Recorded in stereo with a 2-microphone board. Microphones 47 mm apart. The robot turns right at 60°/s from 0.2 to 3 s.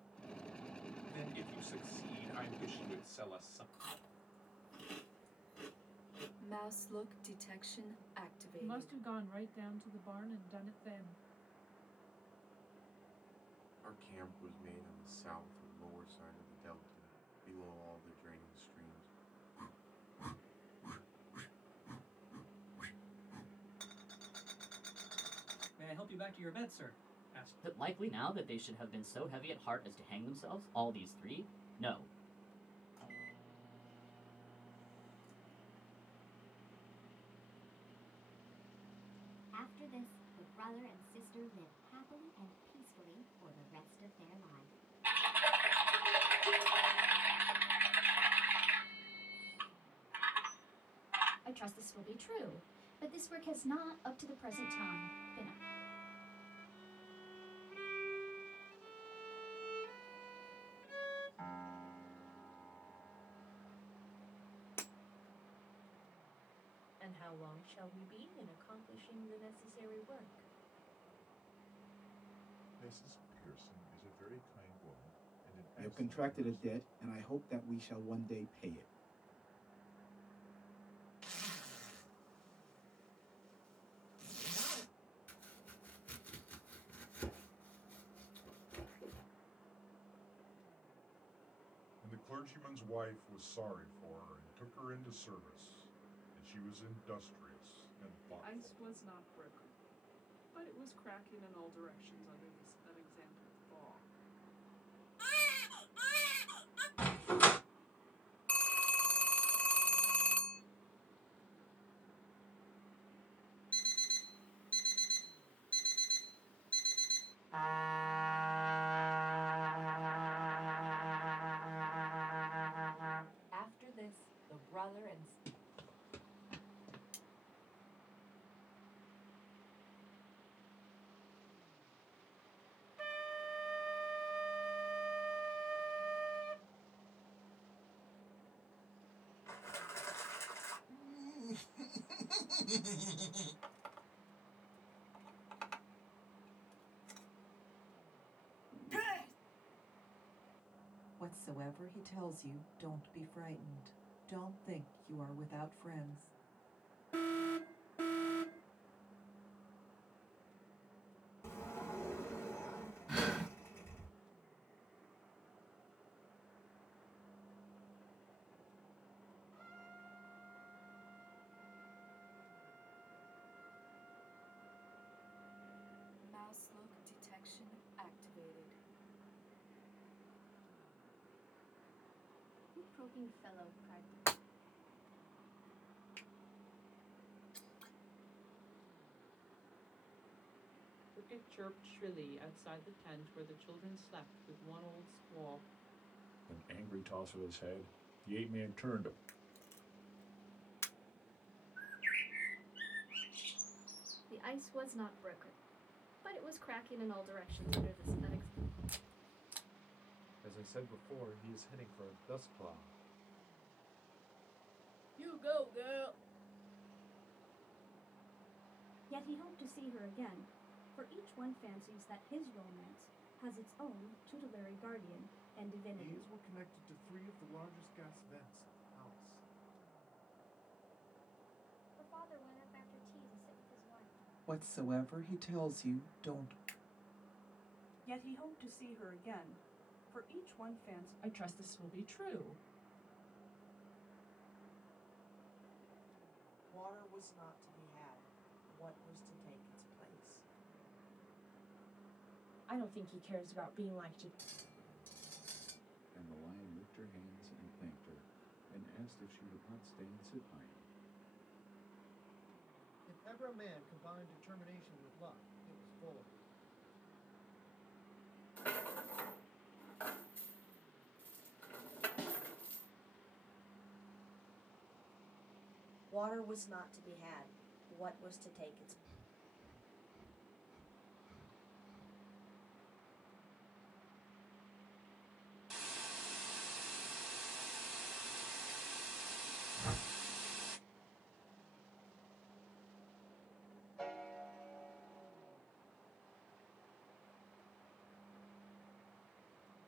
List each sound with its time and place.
1.1 s a man speaking: 55° left, 1.7 m; by 3.6 s 170° left, 1.7 m
3.7 s chewing: 15° left (ahead or behind), 1.7 m
6.4 s a woman speaking: 20° left (ahead or behind), 0.9 m
8.6 s a woman speaking: 35° right (ahead or behind), 1.1 m
13.8 s a man speaking: 25° left (ahead or behind), 1.4 m
19.6 s a whoosh: 50° left (ahead or behind), 1.9 m
23.8 s a rattle: 20° left (ahead or behind), 0.6 m
25.8 s a man speaking: 40° left (ahead or behind), 1.9 m
27.6 s a man speaking: 30° left (ahead or behind), 1.4 m
33.0 s a microwave: 5° right (ahead or behind), 1.1 m
39.5 s a woman speaking: 40° left (ahead or behind), 1.8 m
45.0 s typing on a keyboard: 45° right (ahead or behind), 0.8 m
51.5 s a woman speaking: 25° left (ahead or behind), 1.9 m
54.5 s a violin: 40° left (ahead or behind), 2 m
61.4 s a piano: 30° left (ahead or behind), 1.6 m
64.8 s breaking glass: 60° left (ahead or behind), 1.1 m
67.0 s a woman speaking: 30° left (ahead or behind), 1.5 m
72.8 s a man speaking: 30° left (ahead or behind), 1.7 m
75.8 s a man speaking: 20° left (ahead or behind), 0.9 m
81.2 s a zipper: 20° left (ahead or behind), 0.7 m
85.3 s chopping: 35° left (ahead or behind), 0.8 m
92.0 s a man speaking: 10° right (ahead or behind), 1.1 m
98.3 s a woman speaking: 25° left (ahead or behind), 1.2 m
105.2 s a baby crying: 30° left (ahead or behind), 1.1 m
107.0 s a dog barking: 35° left (ahead or behind), 1.1 m
108.5 s a phone ringing: 35° left (ahead or behind), 0.5 m
113.7 s an alarm clock: 30° left (ahead or behind), 0.5 m
117.5 s a trumpet: centre (ahead or behind), 0.5 m
123.5 s a woman speaking: 30° left (ahead or behind), 1.6 m
125.5 s running footsteps: 65° left (ahead or behind), 1.4 m; by 127.0 s 25° left (ahead or behind), 1.0 m
127.1 s cutlery clinking: 25° right (ahead or behind), 0.8 m
133.0 s a flute: 10° right (ahead or behind), 0.7 m
139.5 s crushing: 85° left, 0.9 m
140.9 s laughter: 20° left (ahead or behind), 1.5 m
143.6 s a running tap: 15° left (ahead or behind), 0.9 m
148.7 s a shout: 20° left (ahead or behind), 1.2 m
151.2 s a woman speaking: 45° left (ahead or behind), 1.8 m
157.1 s an alarm: 45° left (ahead or behind), 1.0 m
161.4 s a sliding door: 70° left (ahead or behind), 1.0 m
163.1 s breathing: 5° left (ahead or behind), 1.4 m
169.5 s a trumpet: 10° left (ahead or behind), 1.3 m
176.2 s a woman speaking: 25° left (ahead or behind), 1.6 m
182.8 s a woman speaking: 35° left (ahead or behind), 1.8 m
184.3 s breaking glass: 60° left (ahead or behind), 1.4 m
186.2 s a finger snap: 45° left (ahead or behind), 1.8 m
187.5 s scissors: 20° left (ahead or behind), 0.6 m
191.2 s a woman speaking: 15° right (ahead or behind), 0.9 m
196.5 s a man speaking: centre (ahead or behind), 1.2 m
199.3 s a camera shutter: 70° left (ahead or behind), 0.6 m
201.8 s a bird: 40° left (ahead or behind), 1.4 m
204.3 s a woman speaking: 25° right (ahead or behind), 0.9 m
207.5 s chewing: 35° right (ahead or behind), 0.5 m
210.4 s a man speaking: 25° right (ahead or behind), 0.9 m
215.2 s a child speaking: 40° right (ahead or behind), 0.7 m
219.1 s a woman speaking: 30° left (ahead or behind), 1.0 m
226.0 s a man speaking: 30° left (ahead or behind), 1.2 m
232.0 s a woman speaking: 20° left (ahead or behind), 1.8 m
234.5 s a woman speaking: 25° left (ahead or behind), 1.0 m
236.7 s a camera shutter: 30° left (ahead or behind), 1.2 m
238.1 s a woman speaking: 40° left (ahead or behind), 1.9 m
241.2 s a woman speaking: 30° left (ahead or behind), 1.3 m
246.7 s a woman speaking: 40° left (ahead or behind), 1.6 m
252.7 s a woman speaking: 10° right (ahead or behind), 1.2 m
254.4 s a clink: 45° left (ahead or behind), 1.1 m
256.1 s a man speaking: 20° left (ahead or behind), 0.9 m
263.1 s a man speaking: 20° left (ahead or behind), 0.9 m
268.6 s a rattle: 40° left (ahead or behind), 0.9 m
272.2 s a snare drum: 30° left (ahead or behind), 1.4 m
276.1 s a woman speaking: 25° left (ahead or behind), 1.6 m
279.1 s breathing: 5° right (ahead or behind), 0.8 m
285.7 s a hiss: centre (ahead or behind), 1.7 m
289.8 s a whoosh: 20° right (ahead or behind), 1.1 m
294.0 s a piano: 10° left (ahead or behind), 0.5 m